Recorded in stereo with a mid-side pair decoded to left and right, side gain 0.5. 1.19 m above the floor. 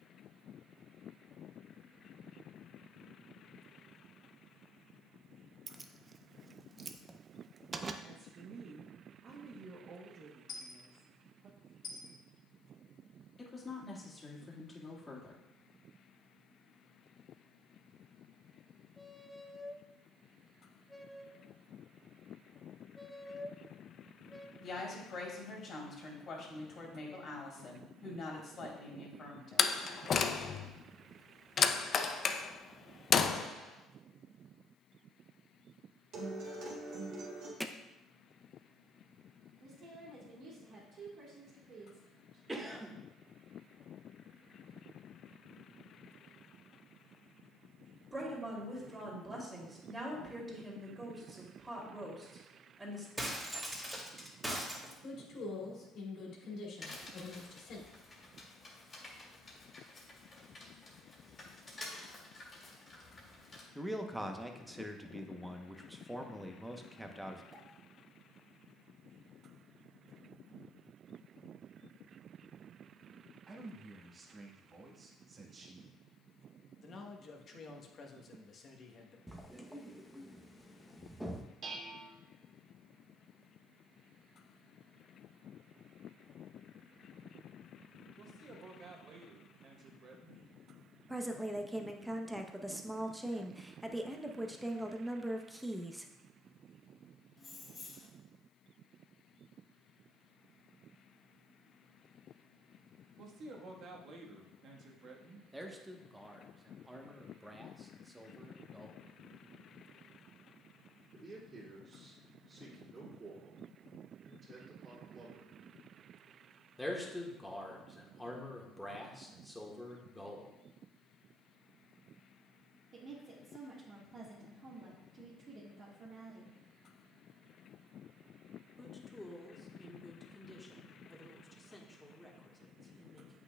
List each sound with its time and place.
5.7 s keys jangling: 35° right, 0.5 m
8.0 s a woman speaking: 55° right, 1.0 m
10.5 s a dropped coin: 60° left, 2.5 m
13.4 s a woman speaking: 20° left, 2.0 m
19.0 s a squeak: straight ahead, 0.5 m
24.6 s a woman speaking: 45° left, 2.5 m
29.6 s a door slam: 45° left, 0.6 m
36.1 s a guitar: 70° right, 1.8 m
37.6 s hammering: 5° right, 0.6 m
39.6 s a woman speaking: 60° right, 2.5 m
42.5 s a cough: 20° right, 1.6 m
48.1 s a woman speaking: 20° right, 2.5 m
53.2 s breaking glass: 10° right, 2.5 m
55.0 s a woman speaking: 55° left, 2.5 m
56.8 s a crack: 30° left, 2.5 m
63.8 s a man speaking: 10° right, 0.9 m
67.5 s a pop: 15° right, 2 m
73.5 s a man speaking: 35° right, 1.5 m
76.8 s a man speaking: 45° left, 1.1 m
79.3 s writing: 10° right, 0.9 m
81.6 s dishes clattering: 55° right, 1.2 m
88.2 s a man speaking: 55° right, 2.0 m
91.1 s a woman speaking: 10° right, 0.9 m
97.4 s keys jangling: 35° left, 1.8 m
103.2 s a man speaking: 60° right, 1.4 m
105.5 s a man speaking: 10° right, 1.2 m
111.1 s a man speaking: 35° right, 2.5 m
116.8 s a man speaking: 5° left, 1.7 m
122.9 s a woman speaking: 50° right, 1.7 m
128.8 s a woman speaking: 10° left, 1.5 m